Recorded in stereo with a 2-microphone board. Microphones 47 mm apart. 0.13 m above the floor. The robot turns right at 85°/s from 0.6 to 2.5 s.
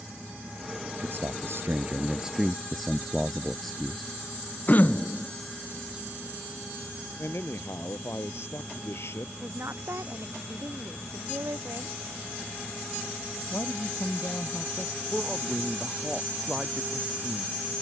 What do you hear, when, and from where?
1.0 s a man speaking: 125° right; by 4.1 s 5° left
4.7 s throat clearing: 35° left (ahead or behind)
7.2 s a man speaking: 65° left (ahead or behind)
9.4 s a woman speaking: 75° right (ahead or behind)
13.5 s a man speaking: 65° left (ahead or behind)
15.1 s a man speaking: 10° right (ahead or behind)